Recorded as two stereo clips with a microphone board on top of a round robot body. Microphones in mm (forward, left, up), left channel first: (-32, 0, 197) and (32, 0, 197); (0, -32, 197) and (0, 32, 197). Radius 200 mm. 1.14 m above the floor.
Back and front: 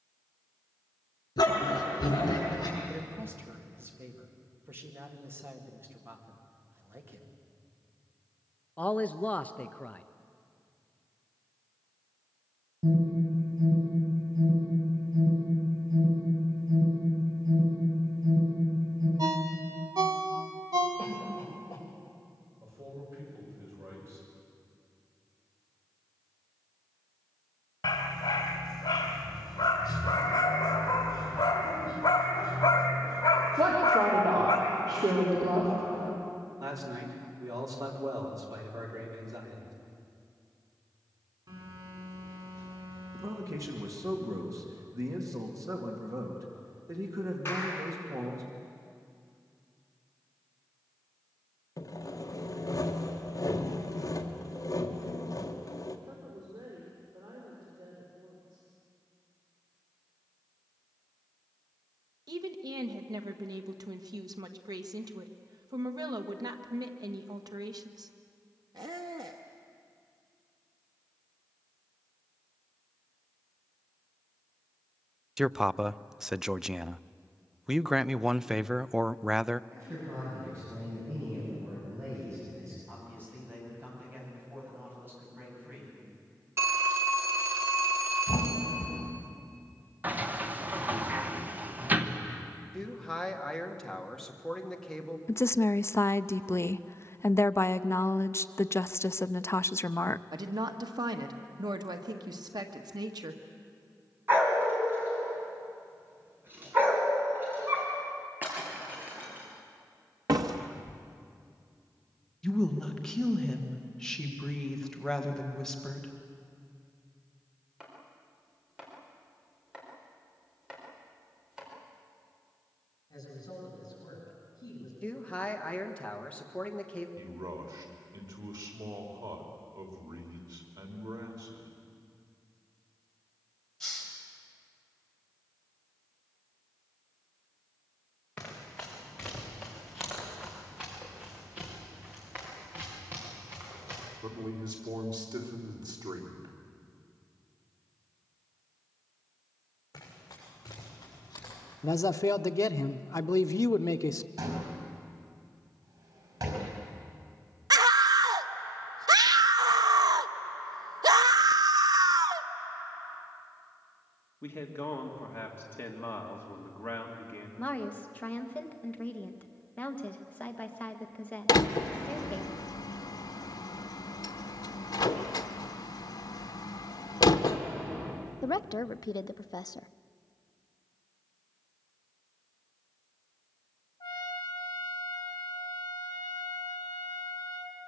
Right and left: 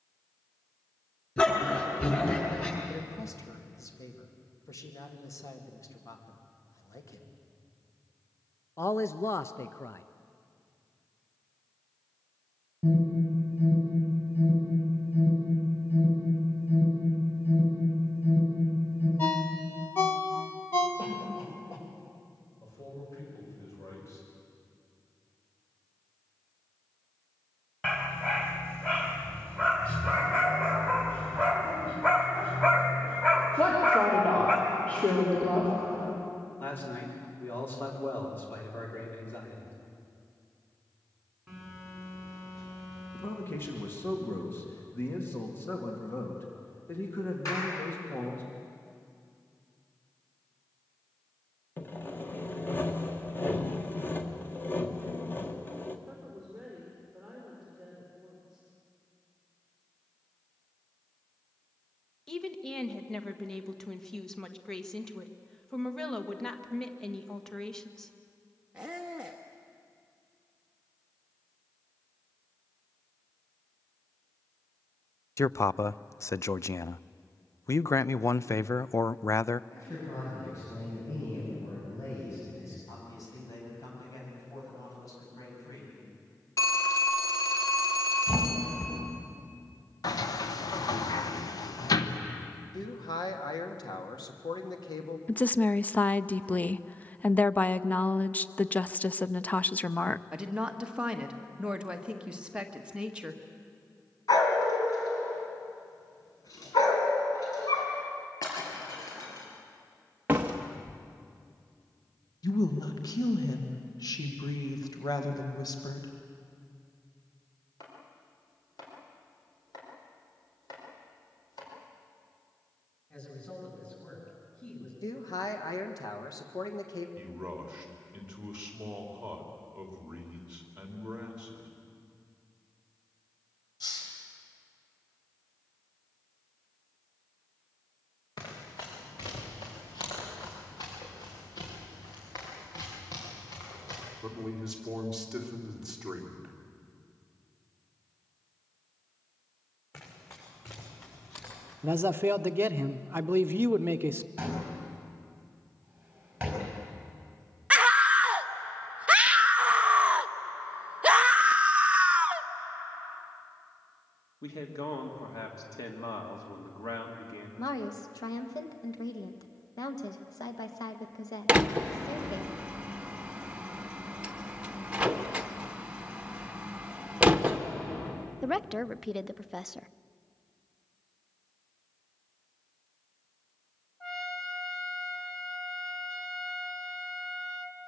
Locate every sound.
1.4 s a dog barking: 165° right, 6 m; by 2.8 s 155° right, 6 m
2.9 s a man speaking: 55° right, 2.5 m
8.8 s a man speaking: 120° right, 0.8 m
12.8 s an alarm: 25° left, 9.5 m
19.2 s a ringtone: 35° right, 0.7 m
21.0 s a cough: 115° right, 8 m
22.6 s a man speaking: 50° right, 7 m
27.8 s a dog barking: 165° right, 1.7 m
33.6 s a woman speaking: 20° right, 3.5 m
36.6 s a man speaking: 30° right, 4.5 m
41.5 s a phone buzzing: 5° left, 8.5 m
43.1 s a man speaking: 35° right, 2.5 m
47.5 s a clap: 125° right, 9.5 m
51.8 s sawing: 150° right, 1.6 m
56.1 s a woman speaking: 10° left, 5.5 m
62.3 s a woman speaking: 10° right, 1.7 m
68.7 s a squeak: 15° left, 0.7 m
75.4 s a man speaking: 80° right, 0.6 m
79.7 s a man speaking: 45° right, 7 m
82.9 s a man speaking: 60° right, 8 m
86.6 s a phone ringing: 50° right, 2.5 m
88.3 s a thud: 175° left, 1.7 m
90.0 s a sliding door: 65° right, 0.9 m
92.7 s a man speaking: 95° right, 1.9 m
95.3 s a woman speaking: 150° right, 0.8 m
100.3 s a woman speaking: 15° left, 1.5 m
104.3 s a dog barking: 60° right, 3 m
108.4 s breaking glass: 65° right, 4.5 m
110.3 s a door slam: 25° left, 0.7 m
112.4 s a woman speaking: 100° right, 1.9 m
117.8 s chopping: 80° right, 5 m
123.1 s a man speaking: 155° right, 8 m
125.0 s a man speaking: 110° right, 2.0 m
127.2 s a man speaking: 15° left, 4 m
133.8 s a hiss: 95° right, 2 m
138.4 s running footsteps: 110° right, 4.5 m; by 144.0 s 50° right, 7 m
144.2 s a man speaking: 10° left, 3.5 m
149.9 s running footsteps: 145° right, 6 m
151.8 s a man speaking: 145° left, 0.6 m
154.4 s a door slam: 20° left, 5 m
157.7 s a scream: 20° left, 0.7 m
164.4 s a man speaking: 120° right, 2 m
167.6 s a woman speaking: 110° right, 1.7 m
171.5 s a door slam: 160° left, 0.8 m
178.4 s a woman speaking: 175° left, 0.6 m
184.0 s a trumpet: 175° right, 0.6 m